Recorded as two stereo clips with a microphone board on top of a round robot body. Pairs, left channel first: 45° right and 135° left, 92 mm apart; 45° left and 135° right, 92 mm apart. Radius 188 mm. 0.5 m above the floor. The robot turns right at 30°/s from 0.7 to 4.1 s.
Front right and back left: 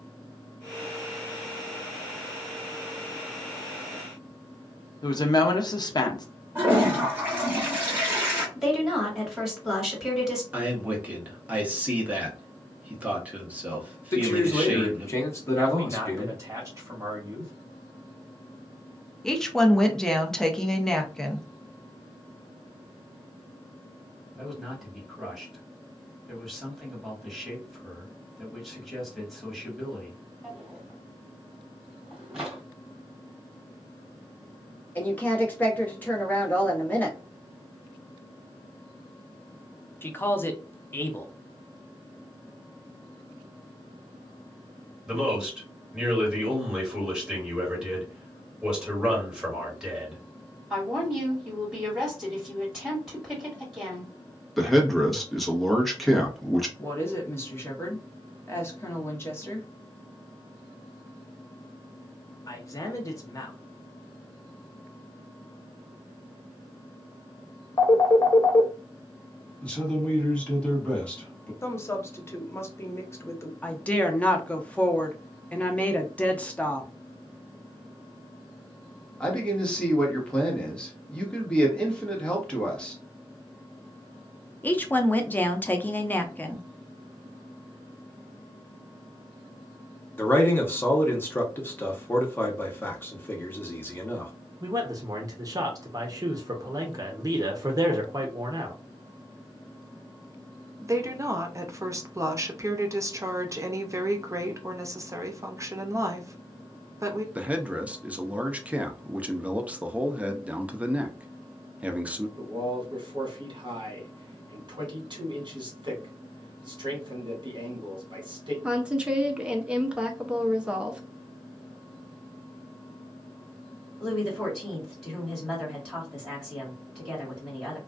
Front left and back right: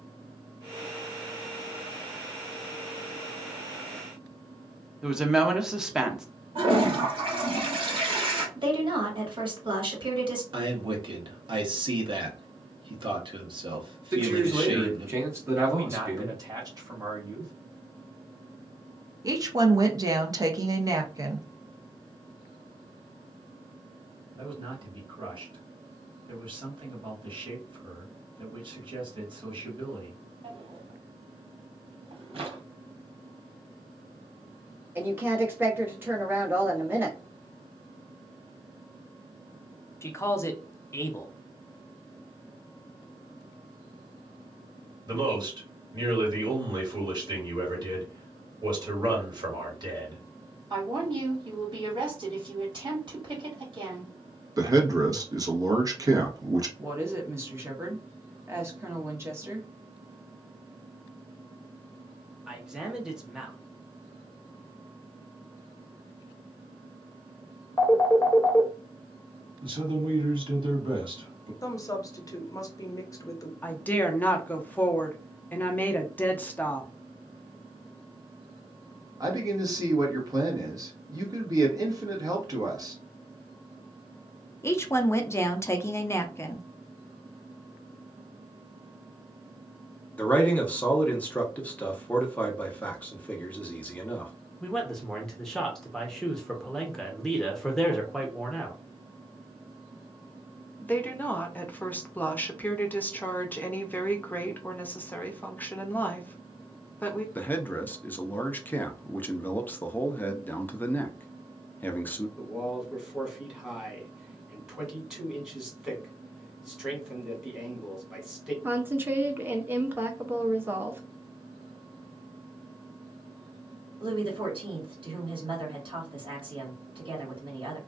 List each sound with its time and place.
5.0 s a woman speaking: 55° right, 0.8 m
6.5 s a toilet flushing: 155° right, 1.3 m
8.6 s a woman speaking: 140° right, 1.7 m
10.5 s a man speaking: 150° right, 1.1 m
14.1 s a man speaking: 90° right, 1.2 m
15.6 s a man speaking: 175° right, 1.5 m
19.2 s a woman speaking: 125° right, 0.8 m
24.3 s a man speaking: 135° right, 1.7 m
30.4 s a drawer: 140° right, 1.6 m
35.0 s a woman speaking: 95° right, 1.2 m
40.0 s a man speaking: 5° left, 0.8 m
45.1 s a man speaking: 145° right, 1.9 m
50.7 s a woman speaking: 145° right, 1.9 m
54.6 s a man speaking: 135° right, 1.1 m
56.8 s a woman speaking: 90° right, 1.2 m
62.5 s a man speaking: 55° right, 0.8 m
67.8 s a phone ringing: 5° right, 0.9 m
69.6 s a man speaking: 120° right, 1.5 m
71.6 s a woman speaking: 10° left, 0.9 m
73.6 s a woman speaking: 10° left, 0.8 m
79.2 s a man speaking: 120° right, 1.3 m
84.6 s a woman speaking: 10° left, 0.7 m
90.2 s a man speaking: 10° right, 0.9 m
94.6 s a man speaking: 125° left, 0.9 m
100.8 s a woman speaking: 105° left, 0.8 m
107.3 s a man speaking: 80° left, 0.7 m
112.4 s a man speaking: 145° left, 1.5 m
118.6 s a woman speaking: 160° right, 0.7 m
124.0 s a woman speaking: 140° right, 1.8 m